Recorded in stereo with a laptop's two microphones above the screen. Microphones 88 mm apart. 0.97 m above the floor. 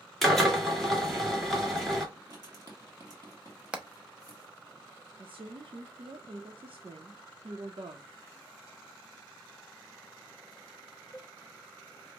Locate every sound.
0.2 s a drill: centre (ahead or behind), 1.7 m
2.1 s writing: 40° right (ahead or behind), 1.6 m
3.7 s hammering: 15° right (ahead or behind), 0.7 m
5.2 s a woman speaking: 70° right (ahead or behind), 0.6 m
11.1 s a cowbell: 20° left (ahead or behind), 0.5 m